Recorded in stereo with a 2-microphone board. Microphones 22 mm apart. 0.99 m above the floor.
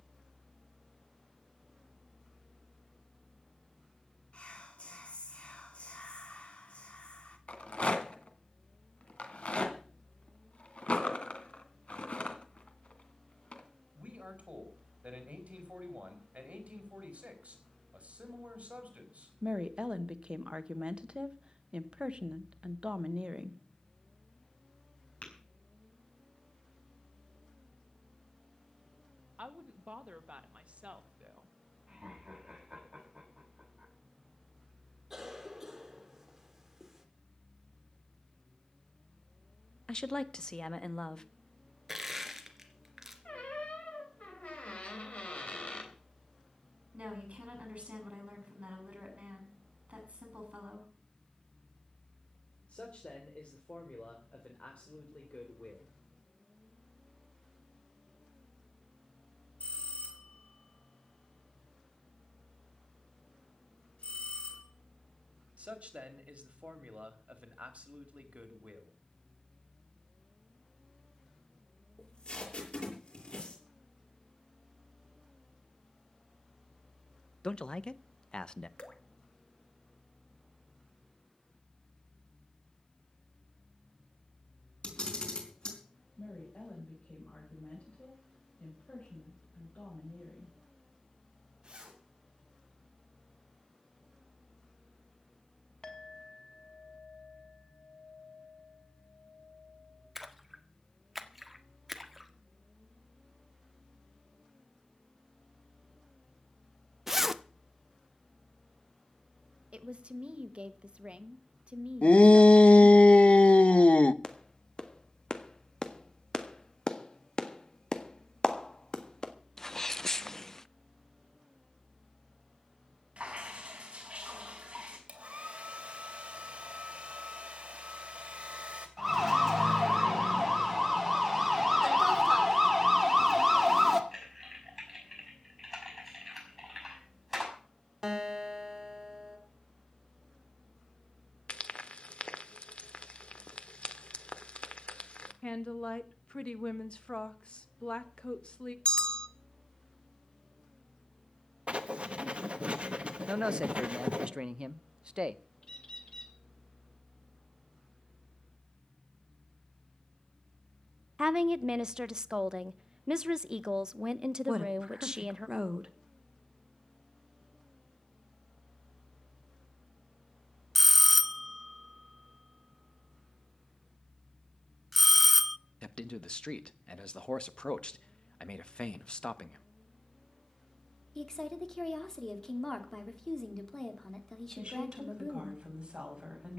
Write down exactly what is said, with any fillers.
We are told that in eighteen forty-one and eighteen forty-six, a similar substance, Mary Ellen, became argumentative, impertinent, and domineering. I wouldn't bother about it myself, though. I should like to see Emma in love. No, you cannot understand what I learned from that illiterate man, that simple fellow. Such, then, is the formula of an absolutely good will. Such, then, is the formula of an absolutely good will. Don't you like it? Asked Nick. Mary Ellen became argumentative, impertinent, and domineering. It was to me you gave this ring. To me. Ooh. Candlelight, pretty women's frocks, black coat sleek. No, no, said Ferdinand, restraining him. Stay. Having administered a scolding, Missus Eagles went into the what room which she and her road. Stepped into the street, and as the horse approached, I made a feint of stopping him. He excited the curiosity of King Mark by refusing to play upon it till he should grant him a boon. She took the card from the salver and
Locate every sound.
4.3 s whispering: 70° left (ahead or behind), 3 m
7.5 s a rattle: 70° left (ahead or behind), 1.9 m
13.9 s a man speaking: 80° right, 4.5 m
19.4 s a woman speaking: 45° right (ahead or behind), 1.2 m
25.2 s tapping: 90° left, 5.5 m
29.4 s a woman speaking: 65° right (ahead or behind), 1.5 m
31.9 s laughter: 20° right (ahead or behind), 6.5 m
35.1 s a cough: 20° right (ahead or behind), 3 m
39.9 s a woman speaking: 35° left (ahead or behind), 1.1 m
41.9 s crushing: 15° right (ahead or behind), 2.5 m
43.2 s a squeak: 70° left (ahead or behind), 3 m
46.9 s a woman speaking: 75° right (ahead or behind), 6.5 m
52.7 s a man speaking: 65° left (ahead or behind), 3 m
59.6 s a bell: 85° left, 8.5 m
65.6 s a man speaking: 75° right (ahead or behind), 2.5 m
72.0 s tape being pulled: 60° left (ahead or behind), 7.5 m
77.4 s a man speaking: 40° left (ahead or behind), 0.7 m
78.8 s dripping: 55° left (ahead or behind), 1.5 m
84.8 s a camera shutter: 60° left (ahead or behind), 5 m
86.2 s a woman speaking: 85° left, 6.5 m
91.6 s a zipper: 45° right (ahead or behind), 6 m
95.8 s a clink: 40° left (ahead or behind), 2.5 m
100.2 s a splash: 10° right (ahead or behind), 1.6 m
107.1 s a zipper: 15° right (ahead or behind), 0.6 m
109.7 s a woman speaking: 55° right (ahead or behind), 1.3 m
112.0 s a shout: 65° left (ahead or behind), 0.9 m
114.2 s a clap: 35° left (ahead or behind), 1.5 m
119.6 s a sneeze: 25° left (ahead or behind), 0.5 m
123.2 s dripping: 60° right (ahead or behind), 4 m
125.1 s a hair dryer: 70° right (ahead or behind), 2.5 m
129.0 s a siren: 5° right (ahead or behind), 4.5 m; by 134.0 s 10° right (ahead or behind), 1.9 m
134.1 s typing on a keyboard: 5° right (ahead or behind), 6 m
138.0 s a guitar: 25° right (ahead or behind), 3 m
141.5 s frying: 65° left (ahead or behind), 1.1 m
145.4 s a woman speaking: 50° left (ahead or behind), 1.1 m
148.8 s a bell: 40° left (ahead or behind), 0.9 m
151.7 s writing: 65° right (ahead or behind), 1.4 m
153.3 s a man speaking: 45° right (ahead or behind), 0.6 m
155.6 s a bird: 35° left (ahead or behind), 2.0 m
161.2 s a woman speaking: 30° right (ahead or behind), 0.6 m
164.5 s a woman speaking: 35° right (ahead or behind), 1.0 m
170.8 s a bell: centre (ahead or behind), 0.5 m
175.8 s a man speaking: 45° left (ahead or behind), 1.0 m
181.2 s a woman speaking: 20° left (ahead or behind), 2.5 m
184.6 s a woman speaking: 50° right (ahead or behind), 5.5 m